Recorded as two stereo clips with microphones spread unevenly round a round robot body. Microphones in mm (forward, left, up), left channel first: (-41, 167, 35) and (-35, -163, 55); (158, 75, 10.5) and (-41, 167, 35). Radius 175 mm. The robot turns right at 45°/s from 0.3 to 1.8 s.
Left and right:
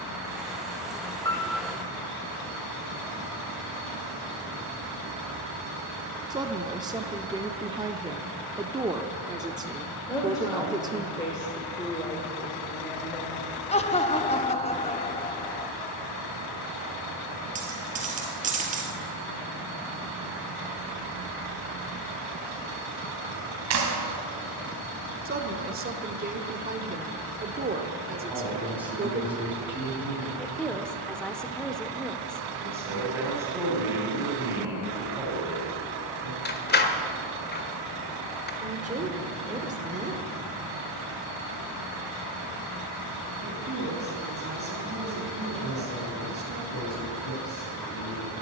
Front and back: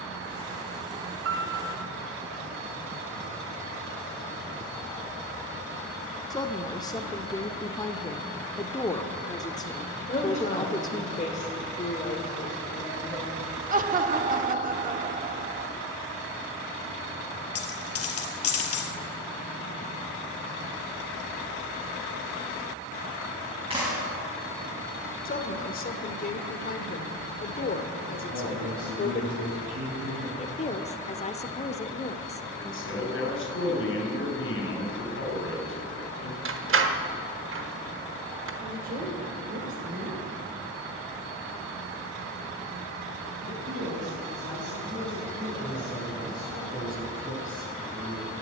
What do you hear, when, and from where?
1.2 s a piano: 170° left, 2.0 m; by 1.7 s 170° right, 2.0 m
6.3 s a woman speaking: 20° right, 0.8 m
10.1 s a woman speaking: 15° left, 2.0 m
13.7 s laughter: 135° left, 0.8 m
17.6 s a dropped coin: 20° right, 1.8 m
23.7 s a clap: 130° right, 3 m
25.2 s a woman speaking: 30° right, 1.0 m
28.3 s a man speaking: 175° right, 4.5 m
30.4 s a woman speaking: 10° left, 1.0 m
32.6 s a man speaking: 5° right, 3 m
36.5 s a door slam: 145° left, 1.6 m
38.6 s a woman speaking: 155° right, 1.9 m
43.4 s a woman speaking: 150° right, 5.5 m
45.6 s a man speaking: 105° left, 6 m